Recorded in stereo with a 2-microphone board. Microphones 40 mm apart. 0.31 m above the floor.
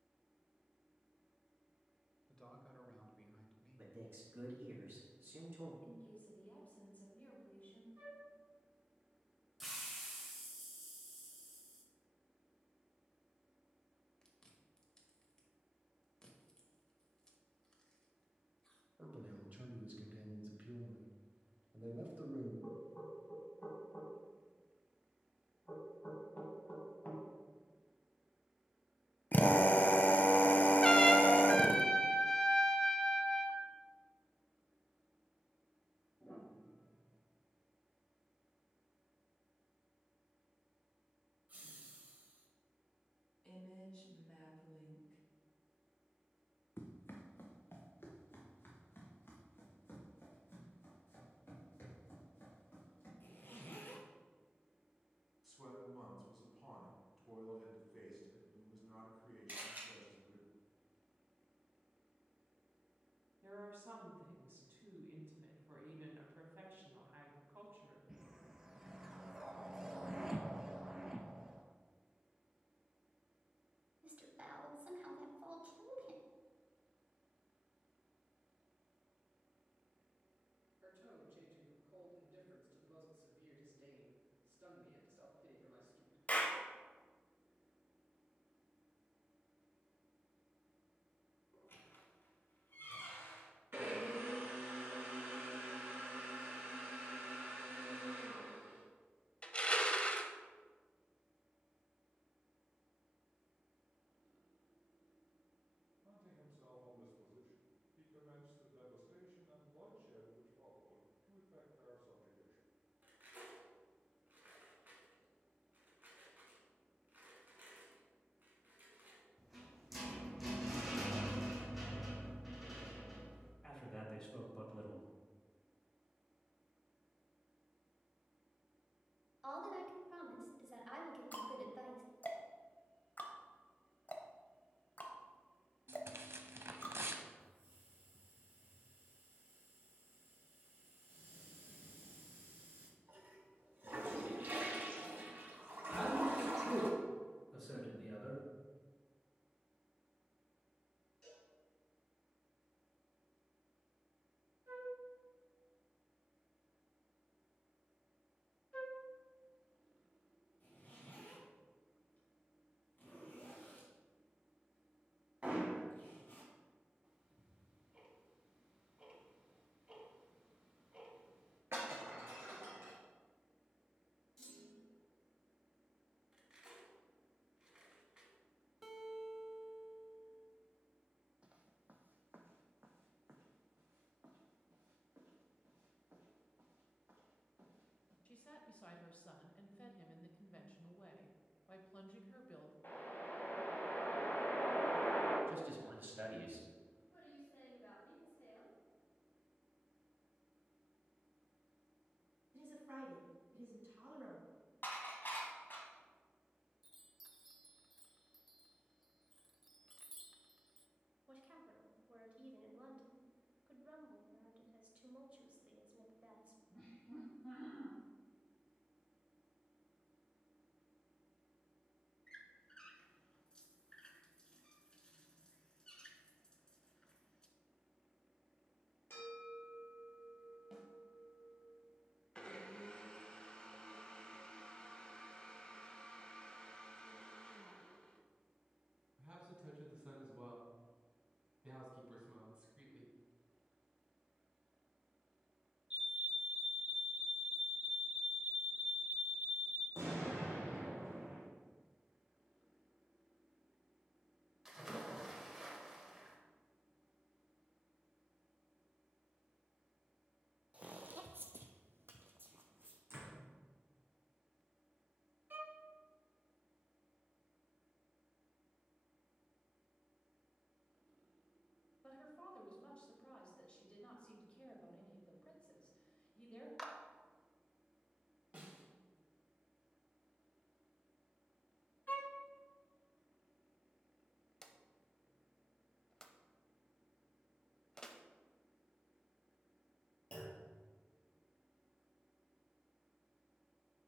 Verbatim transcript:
The dog got around behind me. But Vic's good ears soon told me. In case of the absence of air pollution. Urbanell turned to his companions appealingly, and they left the room. Image map link. Sweat of months was upon him, toil had defaced it, and it was not a creation of flesh and root. There are some things too intimate for even a professional agriculture. Mister Bell, somehow that fall killed him. Her tone, changing from cold indifference to most severe disdain, stung me into self-pity for my stupid. Finding himself on this position, he commenced the devastation and bloodshed which followed to effect our subjugation. After that, they spoke but little. All that I can promise is that I will give you good advice. Asserted the other. She sat beside her son and fed him in the conventional way, by plunging her bill. Just as one studies. What are you saying about me, Miss Hale? It is a Friday. It is intolerable. What capital, were it even in London, could rumble around it as tumultuously as Macbeth's? Perhaps a touch of the sun as well. The housekeeper smiled discreetly. But her father was much surprised that she did not seem to care about any of the princes. He there...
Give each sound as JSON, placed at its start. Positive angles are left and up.
{"t": 2.3, "sound": "a man speaking", "side_deg": 20, "distance_m": 1.0}
{"t": 3.8, "sound": "a man speaking", "side_deg": -55, "distance_m": 3.0}
{"t": 5.8, "sound": "a woman speaking", "side_deg": 40, "distance_m": 1.5}
{"t": 8.0, "sound": "a flute", "side_deg": -50, "distance_m": 1.9}
{"t": 9.6, "sound": "a hiss", "side_deg": 0, "distance_m": 1.5}
{"t": 14.2, "sound": "chewing", "side_deg": 20, "distance_m": 1.3}
{"t": 19.0, "sound": "a man speaking", "side_deg": -40, "distance_m": 1.6}
{"t": 22.6, "sound": "knocking", "side_deg": 45, "distance_m": 1.9}
{"t": 29.3, "sound": "a drill", "side_deg": 50, "distance_m": 0.6}
{"t": 30.8, "sound": "a trumpet", "side_deg": 20, "distance_m": 0.6}
{"t": 36.2, "sound": "a piano", "side_deg": 45, "distance_m": 3.0}
{"t": 41.5, "sound": "laughter", "side_deg": -40, "distance_m": 1.3}
{"t": 43.4, "sound": "a woman speaking", "side_deg": 25, "distance_m": 2.5}
{"t": 46.8, "sound": "running footsteps", "side_deg": 65, "distance_m": 1.0}
{"t": 53.2, "sound": "a zipper", "side_deg": 55, "distance_m": 1.3}
{"t": 55.4, "sound": "a man speaking", "side_deg": 0, "distance_m": 3.0}
{"t": 59.5, "sound": "a camera shutter", "side_deg": -45, "distance_m": 2.5}
{"t": 63.4, "sound": "a woman speaking", "side_deg": -60, "distance_m": 1.9}
{"t": 68.1, "sound": "a whoosh", "side_deg": -15, "distance_m": 0.9}
{"t": 74.0, "sound": "a woman speaking", "side_deg": -30, "distance_m": 1.3}
{"t": 80.8, "sound": "a man speaking", "side_deg": -60, "distance_m": 3.5}
{"t": 86.3, "sound": "a clap", "side_deg": 35, "distance_m": 1.0}
{"t": 91.5, "sound": "a squeak", "side_deg": 65, "distance_m": 1.6}
{"t": 93.7, "sound": "a blender", "side_deg": -60, "distance_m": 3.5}
{"t": 99.4, "sound": "crushing", "side_deg": 30, "distance_m": 0.6}
{"t": 106.0, "sound": "a man speaking", "side_deg": -60, "distance_m": 3.0}
{"t": 113.0, "sound": "cutlery clinking", "side_deg": -45, "distance_m": 1.6}
{"t": 119.4, "sound": "a rattle", "side_deg": 0, "distance_m": 2.5}
{"t": 123.6, "sound": "a man speaking", "side_deg": 15, "distance_m": 1.2}
{"t": 129.4, "sound": "a woman speaking", "side_deg": -5, "distance_m": 1.9}
{"t": 131.3, "sound": "ticking", "side_deg": 40, "distance_m": 0.9}
{"t": 135.9, "sound": "tearing paper", "side_deg": -70, "distance_m": 0.6}
{"t": 137.4, "sound": "a hiss", "side_deg": -80, "distance_m": 2.0}
{"t": 141.9, "sound": "a toilet flushing", "side_deg": -55, "distance_m": 1.3}
{"t": 145.9, "sound": "a man speaking", "side_deg": 10, "distance_m": 3.5}
{"t": 151.2, "sound": "a cowbell", "side_deg": 20, "distance_m": 3.5}
{"t": 154.7, "sound": "a flute", "side_deg": -80, "distance_m": 1.9}
{"t": 158.7, "sound": "a flute", "side_deg": 30, "distance_m": 0.7}
{"t": 160.6, "sound": "a zipper", "side_deg": 45, "distance_m": 3.0}
{"t": 165.4, "sound": "hammering", "side_deg": -30, "distance_m": 2.5}
{"t": 167.0, "sound": "ticking", "side_deg": -25, "distance_m": 1.5}
{"t": 171.7, "sound": "breaking glass", "side_deg": -75, "distance_m": 3.0}
{"t": 174.4, "sound": "a clunk", "side_deg": 15, "distance_m": 2.0}
{"t": 176.3, "sound": "cutlery clinking", "side_deg": -20, "distance_m": 1.3}
{"t": 178.8, "sound": "a guitar", "side_deg": -5, "distance_m": 0.8}
{"t": 181.4, "sound": "footsteps", "side_deg": -30, "distance_m": 0.8}
{"t": 188.2, "sound": "a woman speaking", "side_deg": 35, "distance_m": 1.0}
{"t": 192.8, "sound": "a whoosh", "side_deg": 55, "distance_m": 1.4}
{"t": 195.5, "sound": "a man speaking", "side_deg": -50, "distance_m": 1.5}
{"t": 197.1, "sound": "a woman speaking", "side_deg": 50, "distance_m": 2.5}
{"t": 202.5, "sound": "a woman speaking", "side_deg": -55, "distance_m": 3.0}
{"t": 204.8, "sound": "dishes clattering", "side_deg": 55, "distance_m": 1.5}
{"t": 206.8, "sound": "a chime", "side_deg": -5, "distance_m": 0.5}
{"t": 211.3, "sound": "a woman speaking", "side_deg": -30, "distance_m": 1.2}
{"t": 216.7, "sound": "laughter", "side_deg": 10, "distance_m": 2.5}
{"t": 222.3, "sound": "a squeak", "side_deg": 20, "distance_m": 1.0}
{"t": 229.1, "sound": "a bell", "side_deg": 65, "distance_m": 3.5}
{"t": 230.7, "sound": "a snare drum", "side_deg": -10, "distance_m": 1.7}
{"t": 232.3, "sound": "a blender", "side_deg": 25, "distance_m": 0.7}
{"t": 239.2, "sound": "a man speaking", "side_deg": -30, "distance_m": 2.5}
{"t": 245.9, "sound": "a fire alarm", "side_deg": -25, "distance_m": 2.0}
{"t": 249.9, "sound": "an explosion", "side_deg": -80, "distance_m": 2.5}
{"t": 254.7, "sound": "a splash", "side_deg": -10, "distance_m": 1.4}
{"t": 260.7, "sound": "footsteps", "side_deg": -35, "distance_m": 0.9}
{"t": 263.1, "sound": "a door slam", "side_deg": -70, "distance_m": 2.5}
{"t": 265.5, "sound": "a violin", "side_deg": -50, "distance_m": 0.7}
{"t": 272.0, "sound": "a woman speaking", "side_deg": 30, "distance_m": 1.6}
{"t": 276.8, "sound": "a clap", "side_deg": 5, "distance_m": 0.9}
{"t": 278.5, "sound": "a snare drum", "side_deg": -30, "distance_m": 1.4}
{"t": 282.1, "sound": "a violin", "side_deg": 45, "distance_m": 0.8}
{"t": 284.6, "sound": "a drawer", "side_deg": 15, "distance_m": 0.7}
{"t": 290.3, "sound": "a clunk", "side_deg": 25, "distance_m": 2.5}